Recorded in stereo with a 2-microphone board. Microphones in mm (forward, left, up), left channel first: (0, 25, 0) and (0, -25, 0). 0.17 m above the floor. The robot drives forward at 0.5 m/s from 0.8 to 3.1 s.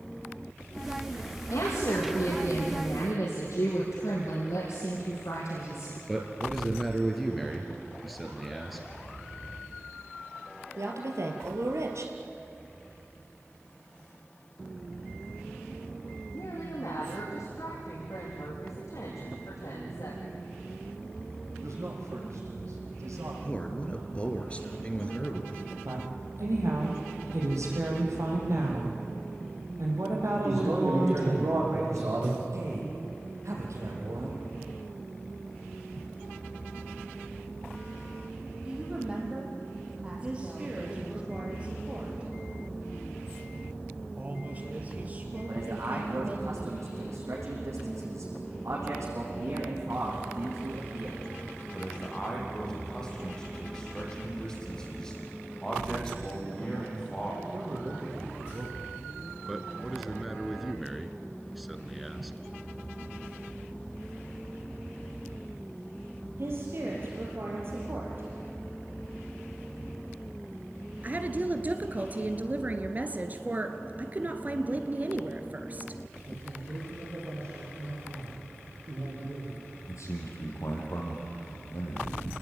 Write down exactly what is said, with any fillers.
Answer, Vivian, what does it do with trembling lips and confrontations? But what is the matter with you, Mary? He suddenly asked. We ought to be thankful we're rich. Merely a matter of distracting Frederick's attention for ten seconds. It was not for instance. He saw Lord, what a bore stopping with her. But anyhow, it is fairly fine now. And what about a little more to Broadway, Father? Hey, haven't you, boy? Do you remember? His spirit required support. Almost as he spoke. But as the eye grows accustomed to the stretching distances, objects both near and far begin to appear. But as the eye grows accustomed to the stretching distances, objects both near and far. But what is the matter with you, Mary? He suddenly asked. His spirit required support. I had a deal of difficulty in delivering your message, for I could not find Blakeney anywhere at first. It seems to be quite a problem.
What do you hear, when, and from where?
1.5 s a woman speaking: 80° left, 6 m; by 6.0 s 75° left (ahead or behind), 6 m
6.1 s a man speaking: centre (ahead or behind), 3 m
10.8 s a woman speaking: 70° right (ahead or behind), 3.5 m
16.3 s a woman speaking: 80° left, 7.5 m
21.6 s a man speaking: 75° right (ahead or behind), 8.5 m
23.4 s a man speaking: 25° left (ahead or behind), 3 m
25.9 s a woman speaking: 75° right (ahead or behind), 7 m
30.4 s a man speaking: 80° right, 10 m
32.5 s a man speaking: 75° right (ahead or behind), 6 m
38.6 s a woman speaking: 20° right (ahead or behind), 6 m
40.2 s a woman speaking: 25° right (ahead or behind), 3.5 m
44.2 s a man speaking: 30° right (ahead or behind), 4 m
45.5 s a man speaking: 70° right (ahead or behind), 8 m
51.7 s a man speaking: 15° left (ahead or behind), 8 m
57.4 s a man speaking: 40° right (ahead or behind), 5.5 m
59.5 s a man speaking: centre (ahead or behind), 1.7 m
66.4 s a woman speaking: 50° right (ahead or behind), 4.5 m
71.0 s a woman speaking: 35° right (ahead or behind), 2 m
76.3 s a man speaking: 60° right (ahead or behind), 8 m
79.9 s a man speaking: 70° left (ahead or behind), 5.5 m